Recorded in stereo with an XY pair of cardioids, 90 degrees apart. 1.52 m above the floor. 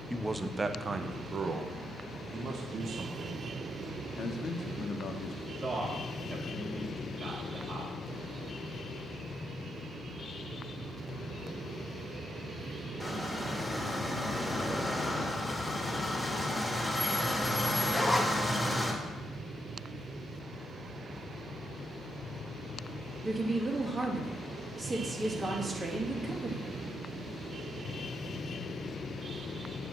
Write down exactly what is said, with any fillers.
He wasn't that kind of girl. He must do something. And thinking about his dog kept me got the house. There can be little harm in him, since he has gone astray in good company.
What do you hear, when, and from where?
0.1 s a man speaking: 5° right, 0.8 m; by 3.5 s 70° right, 2.5 m
4.2 s a man speaking: 60° left, 1.2 m
5.5 s a man speaking: 40° right, 3 m
13.0 s a squeak: 5° left, 3 m
17.9 s a zipper: 10° left, 1.7 m
23.2 s a woman speaking: 30° right, 2.5 m